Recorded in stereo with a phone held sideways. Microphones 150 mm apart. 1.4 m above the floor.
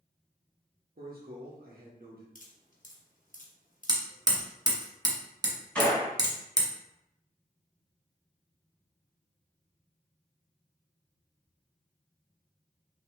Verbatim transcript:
For his goal, I had noted.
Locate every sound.
1.0 s a man speaking: 85° right, 1.0 m
2.4 s dripping: 60° left (ahead or behind), 1.0 m
3.9 s hammering: 25° right (ahead or behind), 0.8 m
5.8 s a gunshot: 10° left (ahead or behind), 2 m